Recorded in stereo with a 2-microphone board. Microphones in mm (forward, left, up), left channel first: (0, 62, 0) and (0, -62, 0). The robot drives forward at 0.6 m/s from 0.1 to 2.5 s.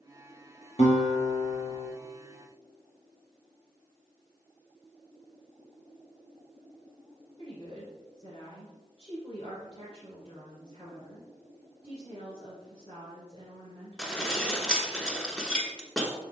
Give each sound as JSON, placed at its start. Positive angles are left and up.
{"t": 0.8, "sound": "a guitar", "side_deg": 65, "distance_m": 2.0}
{"t": 7.4, "sound": "a woman speaking", "side_deg": 45, "distance_m": 2.5}
{"t": 14.0, "sound": "dishes clattering", "side_deg": 5, "distance_m": 1.1}